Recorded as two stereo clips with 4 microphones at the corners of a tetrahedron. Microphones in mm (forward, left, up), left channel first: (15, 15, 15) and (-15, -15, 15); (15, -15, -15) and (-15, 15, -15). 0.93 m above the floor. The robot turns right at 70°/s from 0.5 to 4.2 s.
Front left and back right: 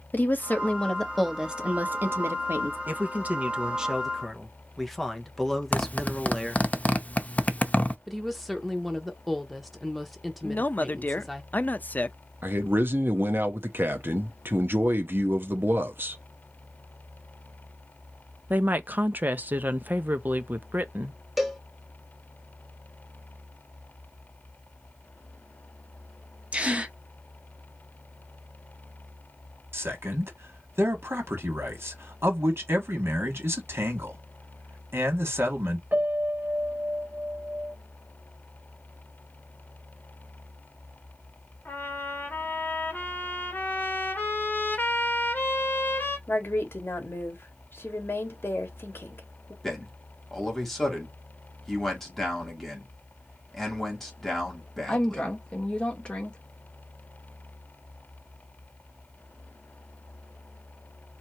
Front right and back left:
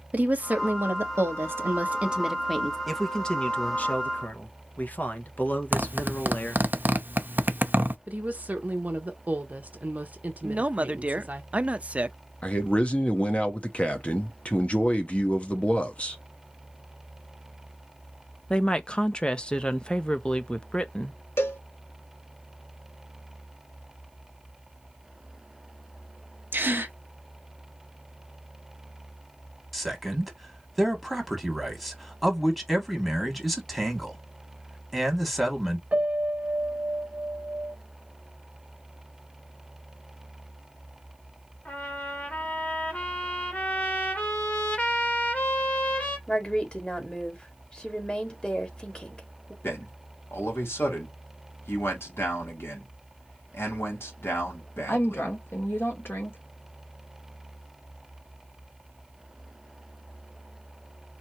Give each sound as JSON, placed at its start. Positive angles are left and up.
{"t": 0.1, "sound": "a woman speaking", "azimuth_deg": 85, "distance_m": 1.2}
{"t": 2.9, "sound": "a man speaking", "azimuth_deg": -135, "distance_m": 1.0}
{"t": 5.7, "sound": "a zipper", "azimuth_deg": 95, "distance_m": 0.6}
{"t": 8.1, "sound": "a woman speaking", "azimuth_deg": 140, "distance_m": 1.0}
{"t": 10.4, "sound": "a man speaking", "azimuth_deg": 85, "distance_m": 0.5}
{"t": 12.4, "sound": "a man speaking", "azimuth_deg": -105, "distance_m": 0.8}
{"t": 18.5, "sound": "a woman speaking", "azimuth_deg": -105, "distance_m": 0.7}
{"t": 21.4, "sound": "a cowbell", "azimuth_deg": -50, "distance_m": 1.0}
{"t": 26.5, "sound": "a gasp", "azimuth_deg": 165, "distance_m": 0.9}
{"t": 29.7, "sound": "a man speaking", "azimuth_deg": -135, "distance_m": 1.8}
{"t": 35.9, "sound": "a piano", "azimuth_deg": -175, "distance_m": 0.5}
{"t": 41.6, "sound": "a trumpet", "azimuth_deg": 10, "distance_m": 2.0}
{"t": 46.3, "sound": "a woman speaking", "azimuth_deg": 20, "distance_m": 1.8}
{"t": 49.6, "sound": "a man speaking", "azimuth_deg": -40, "distance_m": 2.5}
{"t": 54.9, "sound": "a woman speaking", "azimuth_deg": -20, "distance_m": 2.5}